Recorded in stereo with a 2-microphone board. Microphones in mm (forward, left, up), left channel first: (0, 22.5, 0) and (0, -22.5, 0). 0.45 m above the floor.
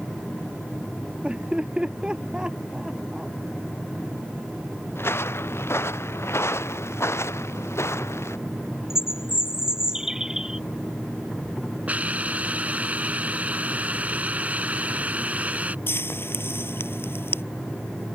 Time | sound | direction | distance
1.2 | laughter | 25° right (ahead or behind) | ?
5.0 | footsteps | 65° left (ahead or behind) | ?
8.9 | a bird | 15° right (ahead or behind) | ?
11.9 | a hiss | 35° right (ahead or behind) | ?
15.9 | frying | 60° left (ahead or behind) | ?